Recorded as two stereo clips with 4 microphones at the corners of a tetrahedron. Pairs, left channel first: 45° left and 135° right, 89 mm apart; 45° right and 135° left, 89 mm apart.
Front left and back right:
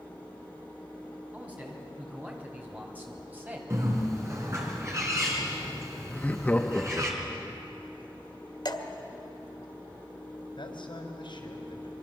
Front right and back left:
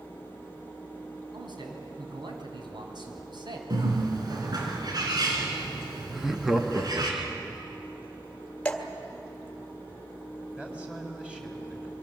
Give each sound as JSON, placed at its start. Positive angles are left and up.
{"t": 1.3, "sound": "a man speaking", "azimuth_deg": 150, "distance_m": 4.5}
{"t": 3.7, "sound": "a bird", "azimuth_deg": 170, "distance_m": 3.5}
{"t": 6.1, "sound": "laughter", "azimuth_deg": 60, "distance_m": 0.9}
{"t": 8.7, "sound": "dripping", "azimuth_deg": 30, "distance_m": 1.7}
{"t": 10.6, "sound": "a man speaking", "azimuth_deg": 55, "distance_m": 4.5}